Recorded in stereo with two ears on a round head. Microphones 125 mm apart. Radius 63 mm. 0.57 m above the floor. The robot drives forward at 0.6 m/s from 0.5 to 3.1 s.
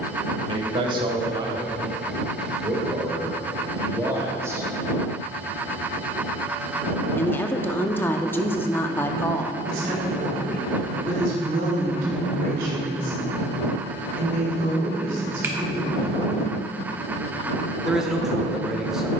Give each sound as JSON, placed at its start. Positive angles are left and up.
{"t": 0.5, "sound": "a man speaking", "side_deg": -40, "distance_m": 1.2}
{"t": 7.2, "sound": "a woman speaking", "side_deg": 15, "distance_m": 0.6}
{"t": 9.7, "sound": "a woman speaking", "side_deg": -70, "distance_m": 2.5}
{"t": 15.4, "sound": "a finger snap", "side_deg": -15, "distance_m": 1.1}
{"t": 17.9, "sound": "a man speaking", "side_deg": -5, "distance_m": 0.8}